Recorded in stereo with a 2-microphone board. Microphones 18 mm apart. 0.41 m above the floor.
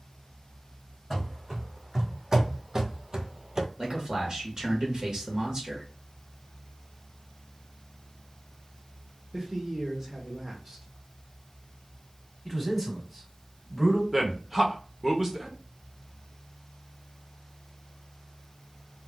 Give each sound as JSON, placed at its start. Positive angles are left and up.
{"t": 1.1, "sound": "running footsteps", "side_deg": -30, "distance_m": 1.5}
{"t": 3.8, "sound": "a man speaking", "side_deg": -35, "distance_m": 1.1}
{"t": 9.3, "sound": "a man speaking", "side_deg": -20, "distance_m": 0.9}
{"t": 12.4, "sound": "a man speaking", "side_deg": -15, "distance_m": 2.5}
{"t": 14.1, "sound": "a man speaking", "side_deg": -15, "distance_m": 0.8}